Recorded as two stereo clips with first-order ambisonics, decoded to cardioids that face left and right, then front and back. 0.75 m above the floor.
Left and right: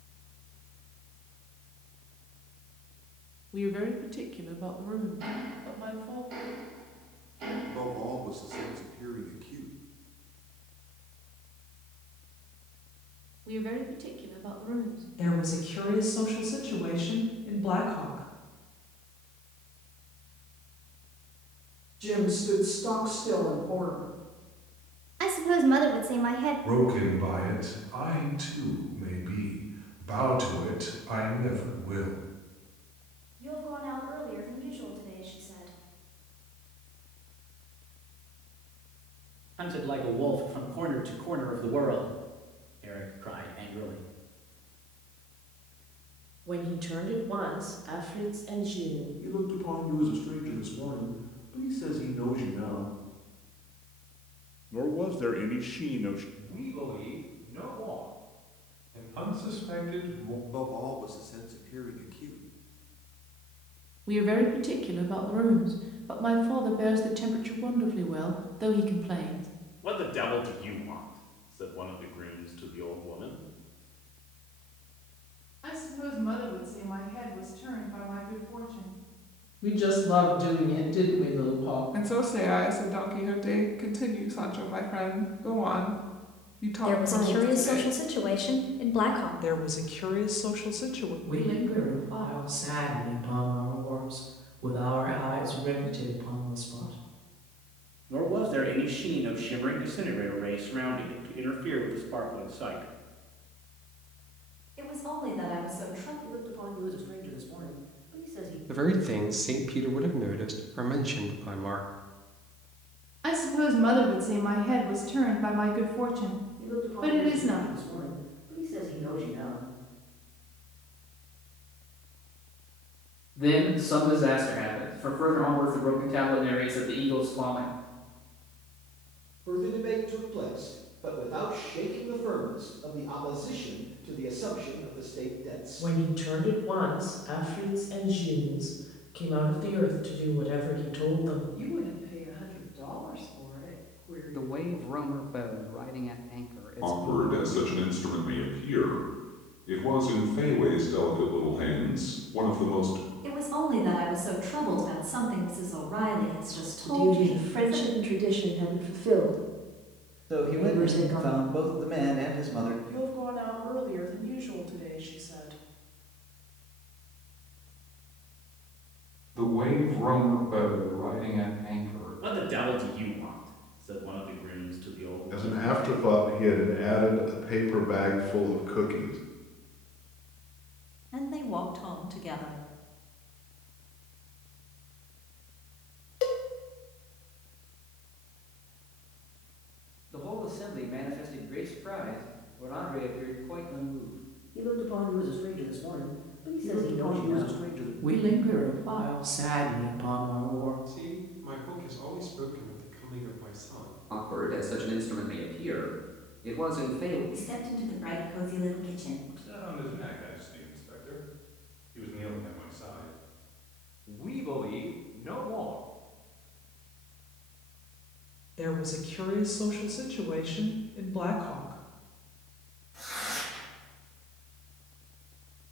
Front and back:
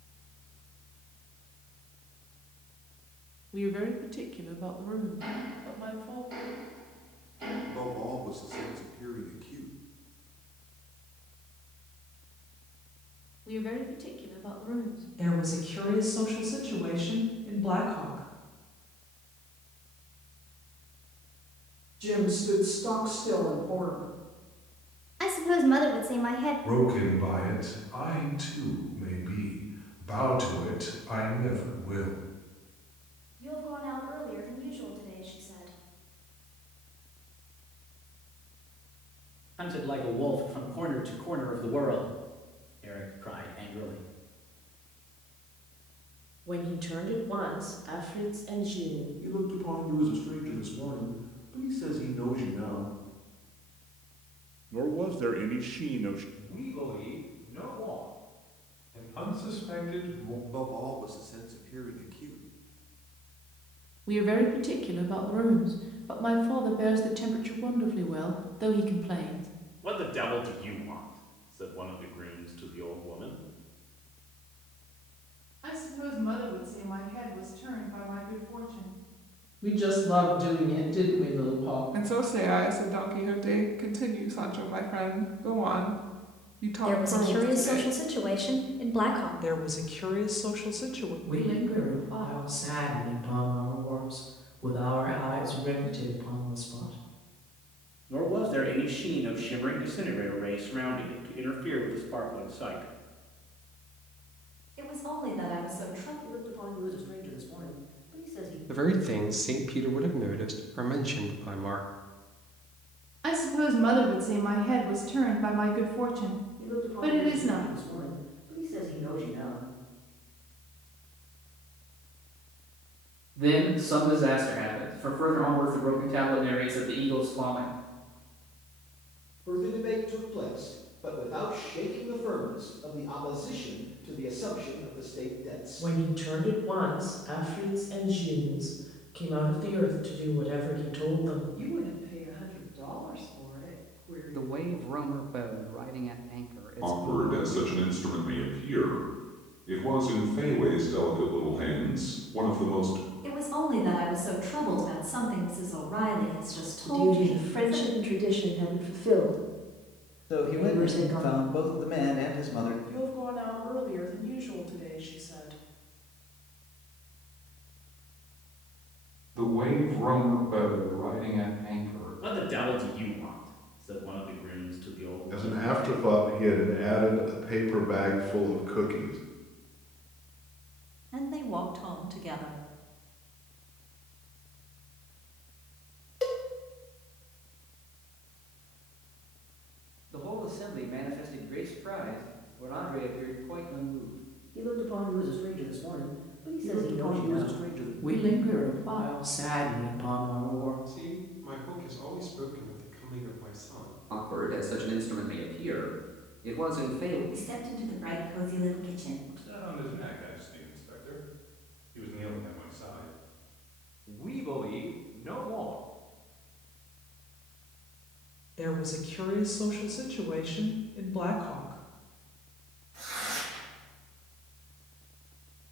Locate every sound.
3.5 s a woman speaking: 60° left, 0.5 m; by 6.2 s 130° right, 1.3 m
5.2 s ticking: 125° right, 1.5 m
7.7 s a man speaking: 105° right, 0.9 m
13.5 s a woman speaking: 80° right, 1.0 m
15.2 s a woman speaking: 85° left, 1.4 m
22.0 s a woman speaking: 155° right, 2.5 m
25.2 s a woman speaking: 100° right, 0.9 m
26.6 s a man speaking: 90° right, 2 m
33.4 s a woman speaking: 125° right, 2 m
39.6 s a man speaking: 105° right, 1.3 m
46.5 s a woman speaking: 130° right, 1.0 m
49.2 s a man speaking: 110° left, 1.4 m
54.7 s a man speaking: 155° left, 0.5 m
56.4 s a man speaking: 75° right, 2.5 m
58.9 s a man speaking: 75° right, 2.0 m
60.5 s a man speaking: 125° left, 0.9 m
64.1 s a woman speaking: 125° right, 0.7 m
69.8 s a man speaking: 125° left, 1.6 m
75.6 s a woman speaking: 160° left, 1.9 m
79.6 s a woman speaking: 85° left, 1.4 m
81.9 s a woman speaking: 170° left, 0.9 m
86.8 s a woman speaking: 80° left, 0.8 m
89.4 s a woman speaking: 65° left, 0.6 m
91.2 s a woman speaking: 100° right, 2.5 m
98.1 s a man speaking: 110° right, 1.2 m
104.8 s a woman speaking: 155° right, 2.5 m
106.2 s a man speaking: 70° right, 1.5 m
108.7 s a man speaking: 135° right, 0.5 m
113.2 s a woman speaking: 145° right, 0.7 m
116.6 s a man speaking: 150° right, 2 m
123.4 s a man speaking: 145° left, 1.2 m
129.5 s a man speaking: 80° right, 1.1 m
135.8 s a woman speaking: 85° left, 1.1 m
141.5 s a woman speaking: 155° left, 1.8 m
144.3 s a man speaking: 145° left, 0.6 m
146.8 s a man speaking: 105° left, 1.1 m
153.2 s a woman speaking: 120° right, 1.7 m
156.8 s a woman speaking: 115° right, 1.3 m
160.3 s a man speaking: 25° right, 0.7 m
162.8 s a woman speaking: 80° right, 1.5 m
169.3 s a man speaking: 155° right, 2.5 m
172.2 s a man speaking: 70° right, 2.5 m
175.3 s a man speaking: 100° left, 0.9 m
181.1 s a woman speaking: 135° left, 0.7 m
186.2 s a cowbell: 85° left, 0.6 m
190.1 s a man speaking: 170° left, 1.4 m
194.6 s a man speaking: 125° left, 1.2 m
196.6 s a man speaking: 140° left, 0.8 m
198.0 s a woman speaking: 95° right, 0.8 m
200.9 s a man speaking: 115° right, 1.9 m
204.1 s a man speaking: 155° right, 1.3 m
207.3 s a woman speaking: 145° left, 1.8 m
209.3 s a man speaking: 160° right, 2.5 m
214.1 s a man speaking: 100° left, 0.7 m
218.6 s a woman speaking: 55° left, 0.8 m
222.9 s tearing paper: 170° right, 2.5 m